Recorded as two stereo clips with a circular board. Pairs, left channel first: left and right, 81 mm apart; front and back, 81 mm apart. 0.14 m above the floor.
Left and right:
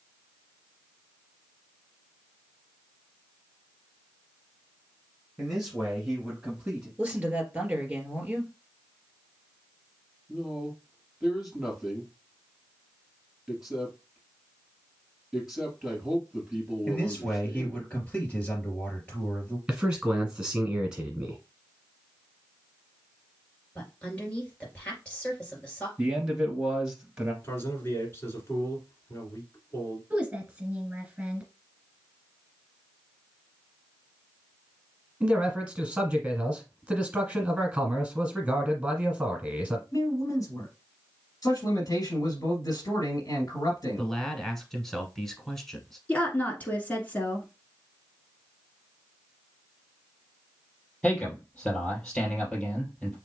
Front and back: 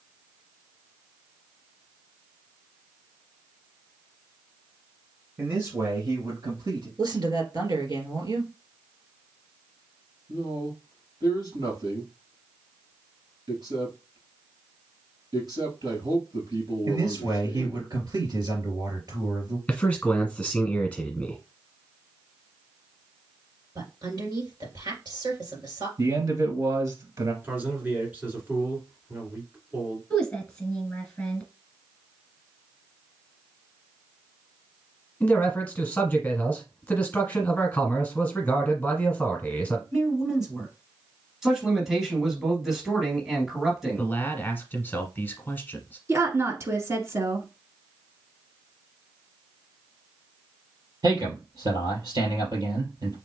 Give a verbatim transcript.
In this way, he would complete. Listen to that thunder again, won't you? No, there's nothing. Except... Except I hope the people will In this understand. way, he would complete his underwater tour of the... At first glance, the scene irritated me. But underneath the packed surface of the soft... The end of it was that... Tarzan of the Apes is a fool and a weak old... Who is that singing, my friend? In their efforts to subjugate us, the destruction of our commerce was regarded by the authorities as mere woman's work. Such limitation was both distorting and corrupting. The lad asked himself these questions. He ought not to have said so. Take him, said I, standing up again, and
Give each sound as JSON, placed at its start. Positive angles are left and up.
{"t": 5.4, "sound": "a man speaking", "azimuth_deg": 180, "distance_m": 1.2}
{"t": 7.0, "sound": "a woman speaking", "azimuth_deg": -160, "distance_m": 2.5}
{"t": 10.3, "sound": "a man speaking", "azimuth_deg": -175, "distance_m": 2.5}
{"t": 16.9, "sound": "a man speaking", "azimuth_deg": 165, "distance_m": 3.0}
{"t": 19.7, "sound": "a man speaking", "azimuth_deg": -35, "distance_m": 1.6}
{"t": 23.8, "sound": "a woman speaking", "azimuth_deg": 165, "distance_m": 3.0}
{"t": 26.0, "sound": "a man speaking", "azimuth_deg": -165, "distance_m": 1.5}
{"t": 27.4, "sound": "a man speaking", "azimuth_deg": 125, "distance_m": 1.9}
{"t": 30.1, "sound": "a woman speaking", "azimuth_deg": -50, "distance_m": 1.5}
{"t": 35.2, "sound": "a man speaking", "azimuth_deg": -35, "distance_m": 1.2}
{"t": 39.9, "sound": "a woman speaking", "azimuth_deg": 100, "distance_m": 1.9}
{"t": 41.4, "sound": "a man speaking", "azimuth_deg": 95, "distance_m": 1.8}
{"t": 44.0, "sound": "a man speaking", "azimuth_deg": 10, "distance_m": 1.1}
{"t": 46.1, "sound": "a woman speaking", "azimuth_deg": 150, "distance_m": 1.5}
{"t": 51.0, "sound": "a man speaking", "azimuth_deg": 170, "distance_m": 2.5}